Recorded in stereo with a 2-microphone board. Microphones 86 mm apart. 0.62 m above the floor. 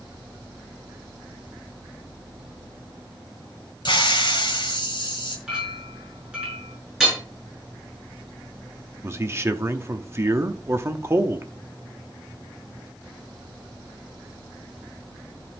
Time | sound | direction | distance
3.9 | a hiss | 65° left (ahead or behind) | 1.5 m
5.5 | a clink | 15° right (ahead or behind) | 5.5 m
7.0 | hammering | 10° right (ahead or behind) | 5 m
9.0 | a man speaking | 30° right (ahead or behind) | 0.9 m